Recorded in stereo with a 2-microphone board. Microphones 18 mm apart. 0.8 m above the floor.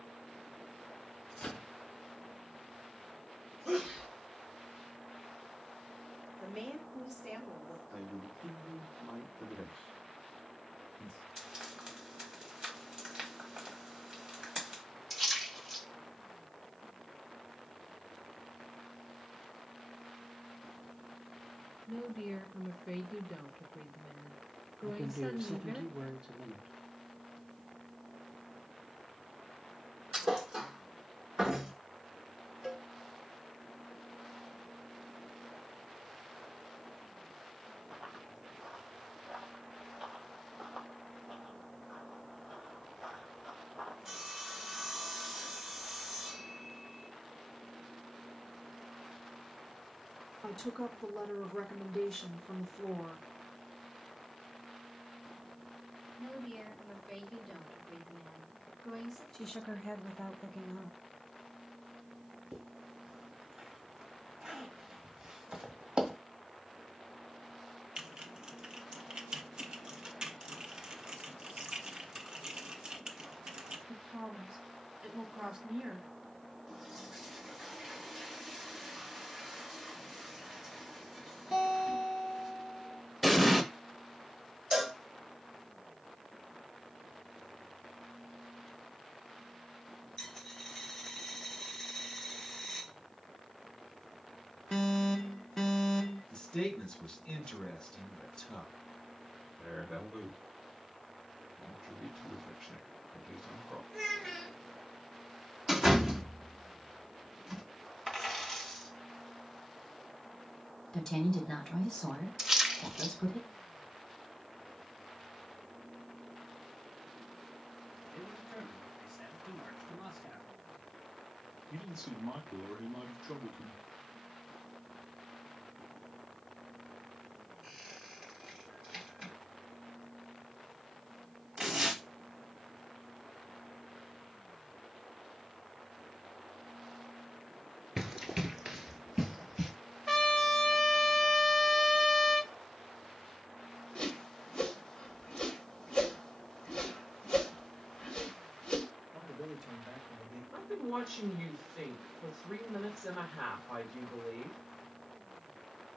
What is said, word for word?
The man who sampled the I will give you my address. No, dear, I'm afraid you don't, agreed the man. Going seventy words a minute. I took up the letter of recommendation from the floor. No, dear, I'm afraid you don't, agreed the man. Going She shook her head without looking up. The problems. It will cross near. Statements was interesting but tough. There, that'll do. Don't you be too affectionate. In case I'm cross. D'Artagnan did not draw his sword. Porthos put it. They were determined, they said, to march to Moscow. He didn't see Michael, or he might have troubled him. I've been watching you think for three minutes and a half, I do believe.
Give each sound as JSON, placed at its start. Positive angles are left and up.
{"t": 1.4, "sound": "a microwave", "side_deg": 65, "distance_m": 1.0}
{"t": 3.6, "sound": "a sneeze", "side_deg": -20, "distance_m": 1.4}
{"t": 6.4, "sound": "a woman speaking", "side_deg": -30, "distance_m": 3.0}
{"t": 7.9, "sound": "a man speaking", "side_deg": 0, "distance_m": 1.3}
{"t": 11.4, "sound": "frying", "side_deg": -35, "distance_m": 1.5}
{"t": 15.1, "sound": "a splash", "side_deg": 5, "distance_m": 1.5}
{"t": 21.9, "sound": "a woman speaking", "side_deg": -10, "distance_m": 0.6}
{"t": 24.8, "sound": "a man speaking", "side_deg": -35, "distance_m": 0.7}
{"t": 30.1, "sound": "a thud", "side_deg": -35, "distance_m": 1.0}
{"t": 32.6, "sound": "a cowbell", "side_deg": -25, "distance_m": 2.5}
{"t": 37.9, "sound": "running footsteps", "side_deg": -35, "distance_m": 1.1}
{"t": 44.0, "sound": "sawing", "side_deg": -20, "distance_m": 0.9}
{"t": 50.4, "sound": "a woman speaking", "side_deg": 25, "distance_m": 0.9}
{"t": 56.2, "sound": "a woman speaking", "side_deg": 0, "distance_m": 2.5}
{"t": 59.3, "sound": "a woman speaking", "side_deg": 25, "distance_m": 0.7}
{"t": 62.5, "sound": "a zipper", "side_deg": -50, "distance_m": 1.2}
{"t": 68.0, "sound": "typing on a keyboard", "side_deg": -40, "distance_m": 0.6}
{"t": 73.9, "sound": "a woman speaking", "side_deg": -45, "distance_m": 1.2}
{"t": 76.7, "sound": "a toilet flushing", "side_deg": -20, "distance_m": 1.7}
{"t": 81.5, "sound": "a guitar", "side_deg": -35, "distance_m": 1.9}
{"t": 83.2, "sound": "an explosion", "side_deg": 5, "distance_m": 0.5}
{"t": 84.7, "sound": "a cowbell", "side_deg": -25, "distance_m": 2.0}
{"t": 90.2, "sound": "a dropped coin", "side_deg": 10, "distance_m": 1.1}
{"t": 94.7, "sound": "an alarm", "side_deg": 20, "distance_m": 0.7}
{"t": 96.3, "sound": "a man speaking", "side_deg": 50, "distance_m": 1.1}
{"t": 99.6, "sound": "a man speaking", "side_deg": -20, "distance_m": 2.5}
{"t": 103.9, "sound": "a child speaking", "side_deg": 0, "distance_m": 2.0}
{"t": 105.7, "sound": "a door slam", "side_deg": -15, "distance_m": 1.4}
{"t": 108.1, "sound": "a dropped coin", "side_deg": 10, "distance_m": 1.6}
{"t": 110.9, "sound": "a woman speaking", "side_deg": 35, "distance_m": 1.3}
{"t": 112.4, "sound": "a splash", "side_deg": -35, "distance_m": 0.7}
{"t": 118.1, "sound": "a man speaking", "side_deg": -25, "distance_m": 2.5}
{"t": 121.7, "sound": "a man speaking", "side_deg": -35, "distance_m": 1.7}
{"t": 127.6, "sound": "a squeak", "side_deg": -25, "distance_m": 3.5}
{"t": 131.6, "sound": "tearing paper", "side_deg": -40, "distance_m": 1.3}
{"t": 138.0, "sound": "running footsteps", "side_deg": -25, "distance_m": 0.8}
{"t": 140.1, "sound": "a trumpet", "side_deg": 15, "distance_m": 1.4}
{"t": 143.9, "sound": "a whoosh", "side_deg": 55, "distance_m": 0.9}
{"t": 149.1, "sound": "a man speaking", "side_deg": -30, "distance_m": 1.3}
{"t": 150.5, "sound": "a woman speaking", "side_deg": -15, "distance_m": 2.5}